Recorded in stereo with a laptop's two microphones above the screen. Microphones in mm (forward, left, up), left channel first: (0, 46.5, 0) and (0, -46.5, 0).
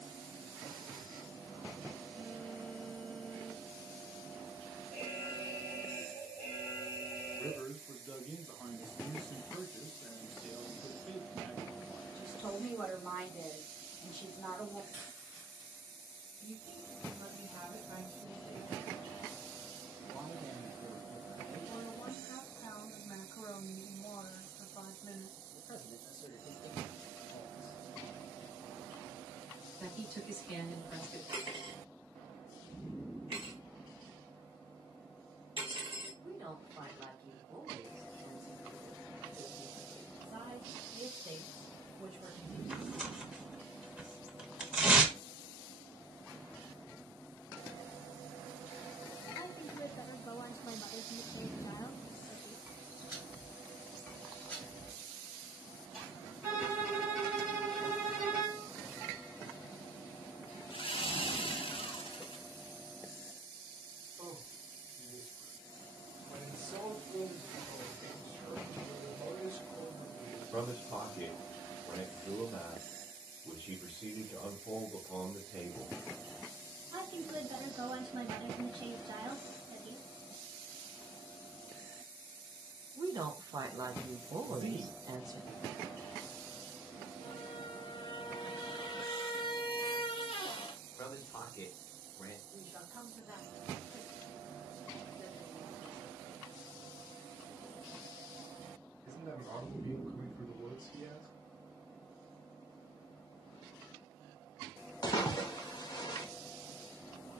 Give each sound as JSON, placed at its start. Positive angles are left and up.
{"t": 2.1, "sound": "a phone buzzing", "side_deg": -10, "distance_m": 3.0}
{"t": 4.9, "sound": "an alarm", "side_deg": 5, "distance_m": 1.5}
{"t": 7.4, "sound": "a man speaking", "side_deg": 5, "distance_m": 0.9}
{"t": 12.1, "sound": "a woman speaking", "side_deg": 0, "distance_m": 2.5}
{"t": 14.9, "sound": "a dropped coin", "side_deg": -20, "distance_m": 3.0}
{"t": 16.4, "sound": "a woman speaking", "side_deg": -45, "distance_m": 1.6}
{"t": 20.1, "sound": "a woman speaking", "side_deg": -10, "distance_m": 3.0}
{"t": 21.7, "sound": "a woman speaking", "side_deg": 45, "distance_m": 1.1}
{"t": 25.5, "sound": "a man speaking", "side_deg": 50, "distance_m": 0.9}
{"t": 29.8, "sound": "a woman speaking", "side_deg": -5, "distance_m": 2.5}
{"t": 31.3, "sound": "cutlery clinking", "side_deg": -65, "distance_m": 1.3}
{"t": 36.2, "sound": "a woman speaking", "side_deg": -35, "distance_m": 1.4}
{"t": 40.2, "sound": "a woman speaking", "side_deg": -50, "distance_m": 1.4}
{"t": 42.7, "sound": "tearing paper", "side_deg": -10, "distance_m": 1.0}
{"t": 49.4, "sound": "a woman speaking", "side_deg": 40, "distance_m": 0.6}
{"t": 52.7, "sound": "footsteps", "side_deg": -20, "distance_m": 1.0}
{"t": 54.1, "sound": "footsteps", "side_deg": 20, "distance_m": 0.9}
{"t": 56.4, "sound": "a violin", "side_deg": -5, "distance_m": 2.0}
{"t": 60.7, "sound": "sawing", "side_deg": 75, "distance_m": 0.6}
{"t": 64.2, "sound": "a man speaking", "side_deg": -20, "distance_m": 2.5}
{"t": 70.5, "sound": "a man speaking", "side_deg": -20, "distance_m": 1.8}
{"t": 76.9, "sound": "a woman speaking", "side_deg": -50, "distance_m": 1.4}
{"t": 83.0, "sound": "a woman speaking", "side_deg": -45, "distance_m": 0.7}
{"t": 84.5, "sound": "a man speaking", "side_deg": -65, "distance_m": 0.9}
{"t": 87.2, "sound": "a squeak", "side_deg": 65, "distance_m": 0.7}
{"t": 91.0, "sound": "a man speaking", "side_deg": 30, "distance_m": 1.1}
{"t": 92.5, "sound": "a woman speaking", "side_deg": -15, "distance_m": 2.5}
{"t": 99.0, "sound": "a man speaking", "side_deg": -35, "distance_m": 2.0}
{"t": 105.0, "sound": "a splash", "side_deg": 50, "distance_m": 0.9}